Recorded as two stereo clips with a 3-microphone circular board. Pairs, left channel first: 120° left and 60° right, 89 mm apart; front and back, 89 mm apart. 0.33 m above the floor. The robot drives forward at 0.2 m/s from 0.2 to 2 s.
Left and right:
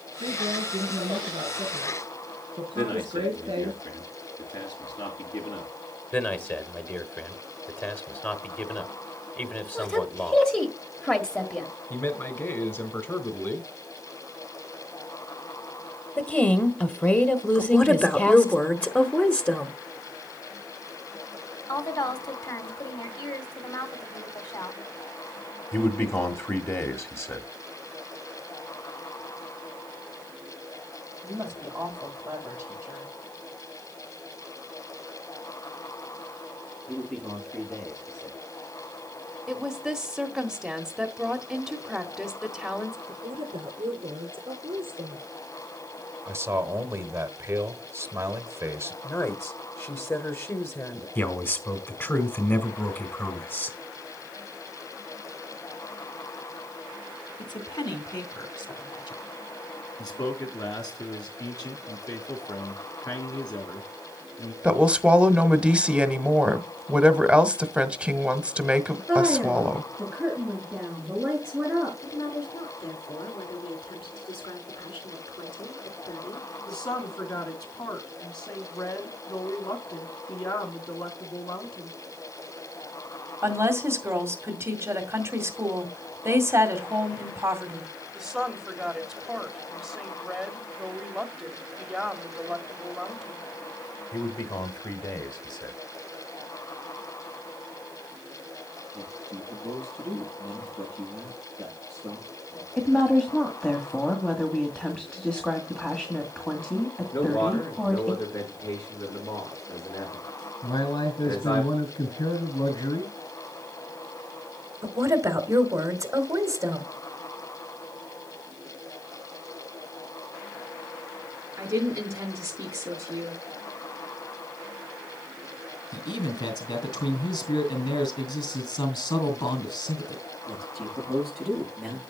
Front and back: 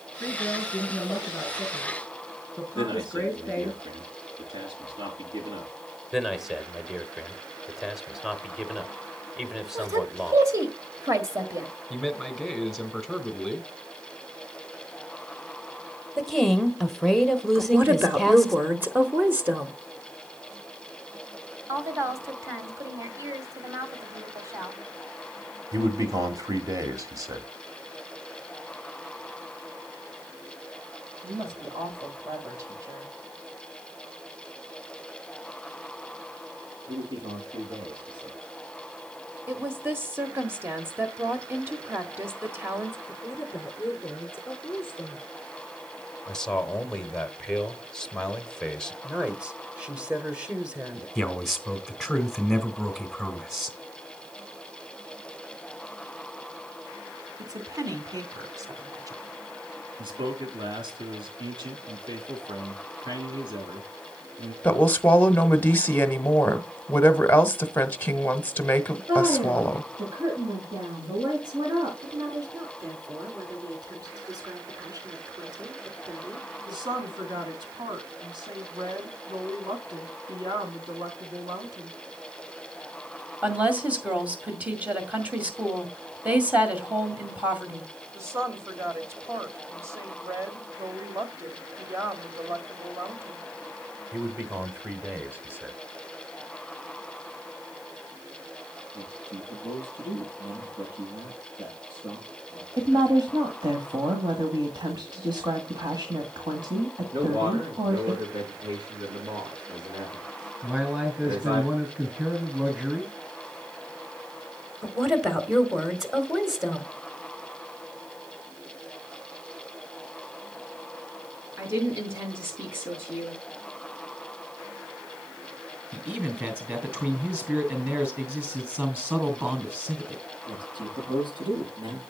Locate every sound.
0.2 s a woman speaking: 70° right, 4.5 m; by 3.8 s 75° right, 4.5 m
2.8 s a man speaking: 160° left, 4 m
6.1 s a man speaking: 100° left, 1.0 m
9.8 s a woman speaking: 165° right, 1.5 m
11.9 s a man speaking: 90° left, 1.7 m
16.2 s a woman speaking: 80° left, 1.0 m
17.6 s a woman speaking: 170° left, 1.1 m
21.7 s a woman speaking: 140° left, 1.8 m
25.7 s a man speaking: 160° left, 1.7 m
31.2 s a woman speaking: 130° right, 9 m
36.9 s a man speaking: 160° right, 5 m
39.5 s a woman speaking: 140° right, 1.4 m
43.1 s a woman speaking: 65° right, 5 m
46.2 s a man speaking: 75° right, 1.0 m
49.0 s a woman speaking: 120° left, 1.1 m
51.1 s a man speaking: 90° left, 1.7 m
57.4 s a woman speaking: 140° left, 2.5 m
60.0 s a man speaking: 160° left, 3 m
64.6 s a woman speaking: 5° right, 0.9 m
69.1 s a woman speaking: 140° right, 5 m
72.0 s a woman speaking: 140° left, 3.5 m
76.7 s a woman speaking: 160° left, 2.5 m
83.4 s a woman speaking: 110° right, 2 m
88.2 s a woman speaking: 145° right, 1.8 m
94.1 s a man speaking: 120° left, 1.4 m
98.9 s a man speaking: 140° right, 7.5 m
102.8 s a woman speaking: 160° right, 1.8 m
107.1 s a man speaking: 165° left, 4.5 m
110.6 s a man speaking: 105° left, 2.5 m
114.8 s a woman speaking: 95° right, 1.8 m
121.6 s a woman speaking: 120° right, 6 m
125.9 s a man speaking: 110° left, 2.5 m
130.5 s a man speaking: 150° right, 6 m